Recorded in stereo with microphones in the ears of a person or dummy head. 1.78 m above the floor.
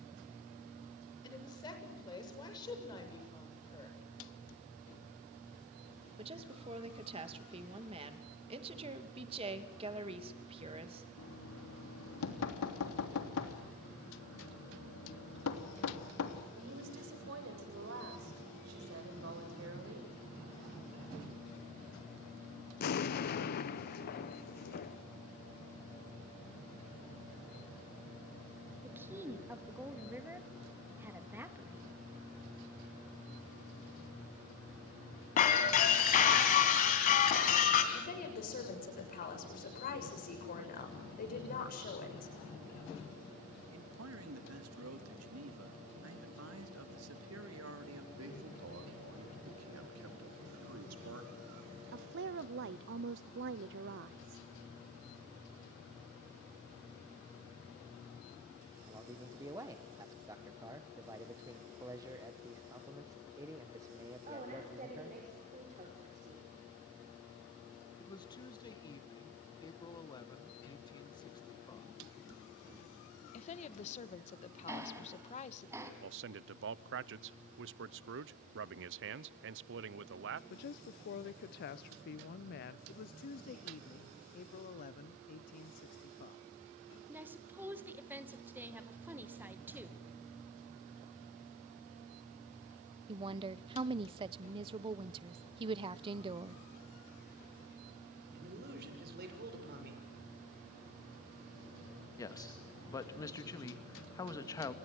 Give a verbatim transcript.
And in the second place, why shouldn't I be fond of her? But just before the catastrophe, one man, integer Vice Galeries purist, he was disappointed to the last, she said involuntarily. The king of the Golden River had it backwards. If any of the servants at the palace were surprised to see Coronel, they did not show it. Inquiring the best road to Geneva, I am advised of the superiority of faithful the camp kept at Königsberg. A flare of light almost blinded her eyes. How long are you going to be away? Asked Doctor Carr, divided between pleasure at these compliments of Katie and dismay at the idea of his return. It was Tuesday evening, April eleventh, eighteen sixty-five. If any of the servants at the palace were surprised... I'll send it to Bob Cratchit's, whispered Scrooge, rubbing his hands and splitting with a laugh. But just before the catastrophe, one man... It was Tuesday evening, April eleventh, eighteen sixty-five. And I suppose the events of today have a funny side, too. He wondered how many such miserable winters he would have to endure. An illusion has laid hold upon me. Yes, but Mister Jimmy, how is a child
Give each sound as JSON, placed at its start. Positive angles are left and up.
{"t": 1.2, "sound": "a woman speaking", "side_deg": 20, "distance_m": 7.5}
{"t": 6.2, "sound": "a woman speaking", "side_deg": -35, "distance_m": 3.0}
{"t": 11.2, "sound": "knocking", "side_deg": 80, "distance_m": 3.0}
{"t": 16.6, "sound": "a woman speaking", "side_deg": -70, "distance_m": 8.0}
{"t": 22.8, "sound": "an explosion", "side_deg": 45, "distance_m": 1.1}
{"t": 28.8, "sound": "a woman speaking", "side_deg": -15, "distance_m": 3.0}
{"t": 35.4, "sound": "breaking glass", "side_deg": 40, "distance_m": 3.5}
{"t": 37.9, "sound": "a woman speaking", "side_deg": 45, "distance_m": 7.0}
{"t": 43.7, "sound": "a man speaking", "side_deg": -80, "distance_m": 3.0}
{"t": 48.2, "sound": "a man speaking", "side_deg": -80, "distance_m": 4.5}
{"t": 51.9, "sound": "a woman speaking", "side_deg": -70, "distance_m": 0.9}
{"t": 58.9, "sound": "a man speaking", "side_deg": -20, "distance_m": 1.6}
{"t": 64.3, "sound": "a woman speaking", "side_deg": -45, "distance_m": 5.5}
{"t": 68.0, "sound": "a man speaking", "side_deg": 20, "distance_m": 1.5}
{"t": 73.3, "sound": "a woman speaking", "side_deg": 35, "distance_m": 1.3}
{"t": 74.7, "sound": "ticking", "side_deg": -15, "distance_m": 3.0}
{"t": 76.0, "sound": "a man speaking", "side_deg": -70, "distance_m": 0.8}
{"t": 80.5, "sound": "a woman speaking", "side_deg": 45, "distance_m": 0.8}
{"t": 82.9, "sound": "a man speaking", "side_deg": 45, "distance_m": 1.0}
{"t": 87.1, "sound": "a woman speaking", "side_deg": -15, "distance_m": 2.5}
{"t": 93.1, "sound": "a woman speaking", "side_deg": -30, "distance_m": 0.7}
{"t": 98.3, "sound": "a man speaking", "side_deg": -60, "distance_m": 7.0}
{"t": 102.2, "sound": "a man speaking", "side_deg": 20, "distance_m": 2.5}